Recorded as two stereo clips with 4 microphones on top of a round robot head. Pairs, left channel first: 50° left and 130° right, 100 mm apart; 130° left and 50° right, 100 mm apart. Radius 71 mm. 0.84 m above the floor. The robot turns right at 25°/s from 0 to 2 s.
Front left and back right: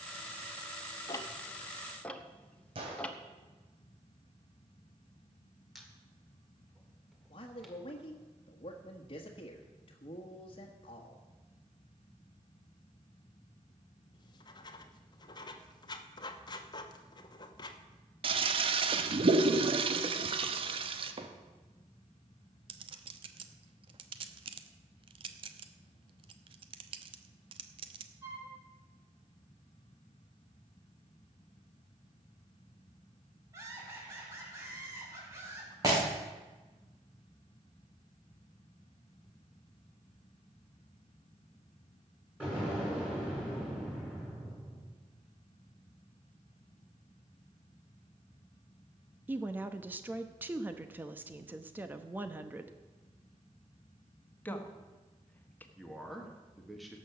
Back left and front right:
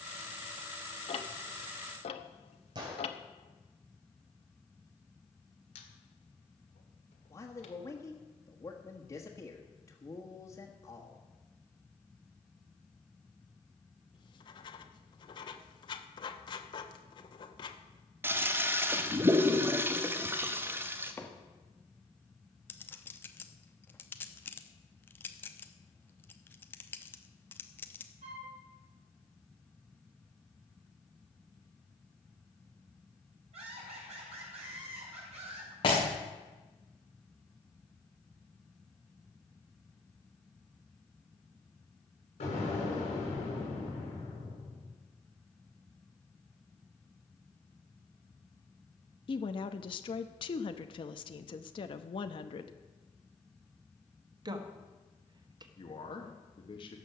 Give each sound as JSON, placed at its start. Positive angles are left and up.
{"t": 1.1, "sound": "ticking", "azimuth_deg": 105, "distance_m": 1.0}
{"t": 2.8, "sound": "a gunshot", "azimuth_deg": -95, "distance_m": 4.0}
{"t": 5.8, "sound": "a squeak", "azimuth_deg": 140, "distance_m": 1.7}
{"t": 7.3, "sound": "a man speaking", "azimuth_deg": 80, "distance_m": 1.4}
{"t": 14.1, "sound": "writing", "azimuth_deg": 95, "distance_m": 1.0}
{"t": 18.2, "sound": "a toilet flushing", "azimuth_deg": -115, "distance_m": 1.0}
{"t": 21.2, "sound": "a microwave", "azimuth_deg": -160, "distance_m": 1.3}
{"t": 22.7, "sound": "a clink", "azimuth_deg": -160, "distance_m": 0.9}
{"t": 28.2, "sound": "a flute", "azimuth_deg": -70, "distance_m": 6.5}
{"t": 33.5, "sound": "laughter", "azimuth_deg": -65, "distance_m": 5.5}
{"t": 35.8, "sound": "breaking glass", "azimuth_deg": 175, "distance_m": 4.0}
{"t": 42.4, "sound": "an explosion", "azimuth_deg": 150, "distance_m": 7.5}
{"t": 49.3, "sound": "a woman speaking", "azimuth_deg": 160, "distance_m": 0.8}
{"t": 54.5, "sound": "a woman speaking", "azimuth_deg": -20, "distance_m": 1.6}
{"t": 55.8, "sound": "a man speaking", "azimuth_deg": 140, "distance_m": 1.5}